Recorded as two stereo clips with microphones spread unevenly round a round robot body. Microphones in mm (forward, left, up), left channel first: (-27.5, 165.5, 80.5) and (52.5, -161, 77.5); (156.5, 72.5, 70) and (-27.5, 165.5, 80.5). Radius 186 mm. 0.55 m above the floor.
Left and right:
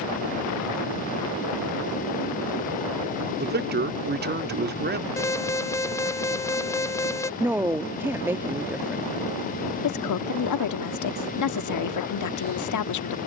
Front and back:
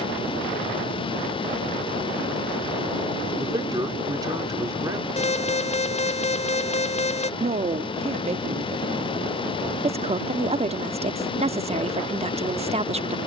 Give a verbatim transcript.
The victor returned to his grandma. No, can't make any difference. His cook and the other domestics, necessary for conducting an establishment of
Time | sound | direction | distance
3.4 | a man speaking | 135° right | ?
5.2 | an alarm | 25° left | ?
7.4 | a woman speaking | 155° right | ?
9.8 | a woman speaking | 95° left | ?